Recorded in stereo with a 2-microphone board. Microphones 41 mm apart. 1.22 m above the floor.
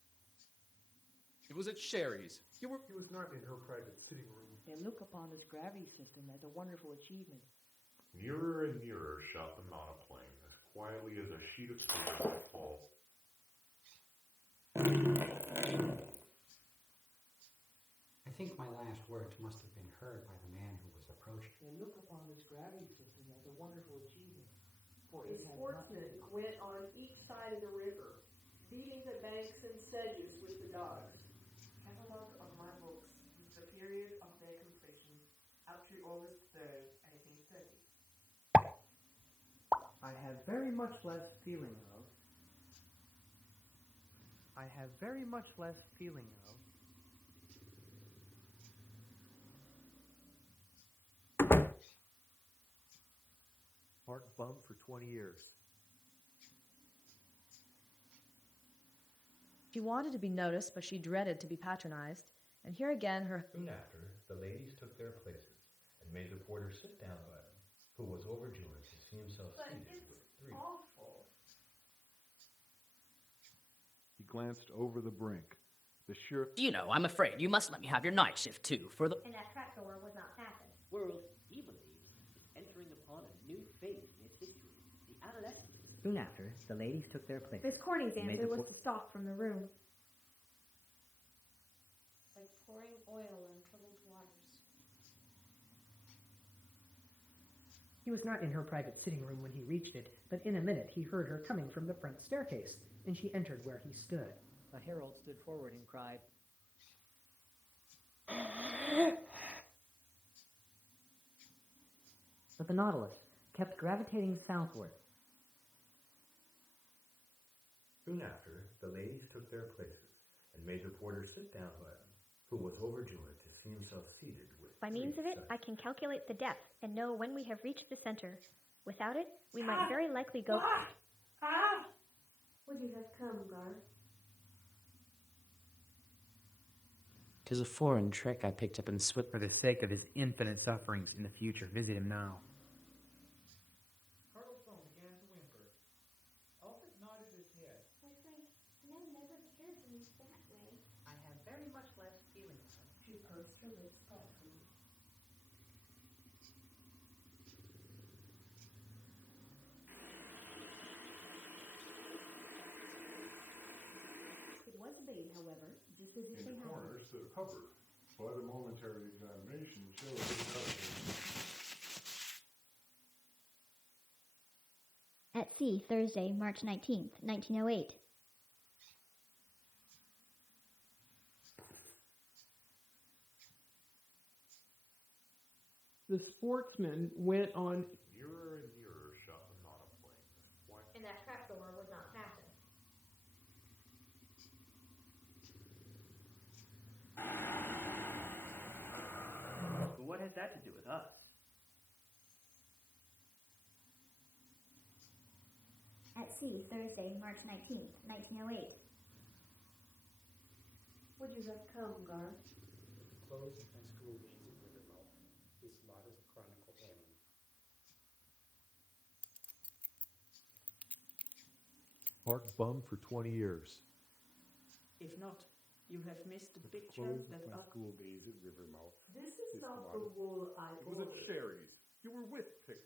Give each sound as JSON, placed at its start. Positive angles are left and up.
{"t": 1.5, "sound": "a man speaking", "side_deg": -5, "distance_m": 1.0}
{"t": 2.9, "sound": "a man speaking", "side_deg": -45, "distance_m": 3.5}
{"t": 4.7, "sound": "a woman speaking", "side_deg": 35, "distance_m": 1.6}
{"t": 8.1, "sound": "a man speaking", "side_deg": -60, "distance_m": 5.0}
{"t": 11.8, "sound": "breaking glass", "side_deg": 45, "distance_m": 3.0}
{"t": 14.8, "sound": "dripping", "side_deg": -80, "distance_m": 3.0}
{"t": 18.2, "sound": "a man speaking", "side_deg": -5, "distance_m": 4.0}
{"t": 21.6, "sound": "a woman speaking", "side_deg": -30, "distance_m": 4.0}
{"t": 25.3, "sound": "a woman speaking", "side_deg": -65, "distance_m": 7.5}
{"t": 31.8, "sound": "a woman speaking", "side_deg": -85, "distance_m": 9.5}
{"t": 38.5, "sound": "a pop", "side_deg": -30, "distance_m": 0.7}
{"t": 40.0, "sound": "a man speaking", "side_deg": 80, "distance_m": 2.5}
{"t": 44.6, "sound": "a man speaking", "side_deg": -45, "distance_m": 1.1}
{"t": 51.4, "sound": "a door slam", "side_deg": 60, "distance_m": 0.8}
{"t": 54.1, "sound": "a man speaking", "side_deg": 60, "distance_m": 1.2}
{"t": 59.7, "sound": "a woman speaking", "side_deg": 15, "distance_m": 0.7}
{"t": 63.5, "sound": "a man speaking", "side_deg": 20, "distance_m": 5.0}
{"t": 69.6, "sound": "a woman speaking", "side_deg": -35, "distance_m": 10.0}
{"t": 74.2, "sound": "a man speaking", "side_deg": 30, "distance_m": 0.8}
{"t": 76.6, "sound": "a man speaking", "side_deg": 10, "distance_m": 0.7}
{"t": 79.2, "sound": "a woman speaking", "side_deg": -35, "distance_m": 6.5}
{"t": 80.9, "sound": "a man speaking", "side_deg": 35, "distance_m": 3.5}
{"t": 86.0, "sound": "a man speaking", "side_deg": 50, "distance_m": 0.9}
{"t": 87.6, "sound": "a woman speaking", "side_deg": 40, "distance_m": 1.5}
{"t": 92.3, "sound": "a woman speaking", "side_deg": -15, "distance_m": 5.5}
{"t": 98.1, "sound": "a man speaking", "side_deg": -35, "distance_m": 1.3}
{"t": 104.7, "sound": "a man speaking", "side_deg": -85, "distance_m": 1.2}
{"t": 108.3, "sound": "breathing", "side_deg": -30, "distance_m": 1.2}
{"t": 112.6, "sound": "a man speaking", "side_deg": -55, "distance_m": 1.0}
{"t": 118.1, "sound": "a man speaking", "side_deg": -80, "distance_m": 4.0}
{"t": 124.8, "sound": "a woman speaking", "side_deg": -30, "distance_m": 1.0}
{"t": 129.6, "sound": "a scream", "side_deg": -80, "distance_m": 4.0}
{"t": 132.7, "sound": "a woman speaking", "side_deg": -85, "distance_m": 5.5}
{"t": 137.5, "sound": "a woman speaking", "side_deg": -10, "distance_m": 0.7}
{"t": 139.3, "sound": "a man speaking", "side_deg": -45, "distance_m": 0.7}
{"t": 144.3, "sound": "a man speaking", "side_deg": -30, "distance_m": 4.5}
{"t": 148.0, "sound": "a woman speaking", "side_deg": -35, "distance_m": 5.0}
{"t": 151.1, "sound": "a man speaking", "side_deg": -30, "distance_m": 6.0}
{"t": 153.0, "sound": "a woman speaking", "side_deg": -60, "distance_m": 7.5}
{"t": 159.9, "sound": "a running tap", "side_deg": -50, "distance_m": 6.5}
{"t": 164.7, "sound": "a woman speaking", "side_deg": -60, "distance_m": 2.5}
{"t": 166.3, "sound": "a man speaking", "side_deg": -50, "distance_m": 6.0}
{"t": 170.0, "sound": "crumpling", "side_deg": 15, "distance_m": 0.9}
{"t": 175.3, "sound": "a woman speaking", "side_deg": -25, "distance_m": 0.5}
{"t": 181.6, "sound": "writing", "side_deg": -45, "distance_m": 4.0}
{"t": 186.1, "sound": "a woman speaking", "side_deg": -35, "distance_m": 0.9}
{"t": 188.1, "sound": "a man speaking", "side_deg": 75, "distance_m": 3.5}
{"t": 190.9, "sound": "a woman speaking", "side_deg": 20, "distance_m": 5.0}
{"t": 197.2, "sound": "singing", "side_deg": 60, "distance_m": 3.5}
{"t": 200.0, "sound": "a man speaking", "side_deg": -45, "distance_m": 3.0}
{"t": 206.2, "sound": "a woman speaking", "side_deg": -60, "distance_m": 3.0}
{"t": 211.2, "sound": "a woman speaking", "side_deg": -45, "distance_m": 6.0}
{"t": 213.0, "sound": "a man speaking", "side_deg": -5, "distance_m": 4.0}
{"t": 219.2, "sound": "a clink", "side_deg": 30, "distance_m": 0.5}
{"t": 222.3, "sound": "a man speaking", "side_deg": -15, "distance_m": 0.5}
{"t": 225.0, "sound": "a woman speaking", "side_deg": -10, "distance_m": 3.5}
{"t": 226.6, "sound": "a man speaking", "side_deg": 60, "distance_m": 1.4}
{"t": 229.1, "sound": "a woman speaking", "side_deg": -70, "distance_m": 4.0}
{"t": 230.8, "sound": "a man speaking", "side_deg": -70, "distance_m": 1.9}